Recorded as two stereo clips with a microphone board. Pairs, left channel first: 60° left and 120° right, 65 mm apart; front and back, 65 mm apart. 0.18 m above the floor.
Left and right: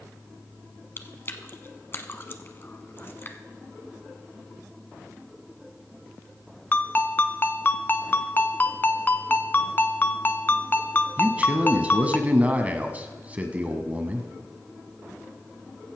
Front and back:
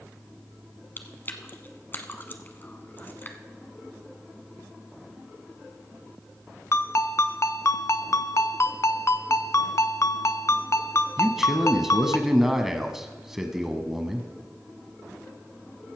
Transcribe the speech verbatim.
"You chillin' as wuzard of night owls," said the old woman.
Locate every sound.
1.0 s chewing: 35° left, 1.0 m
6.7 s a ringtone: 10° left, 0.6 m
11.2 s a man speaking: 100° right, 1.2 m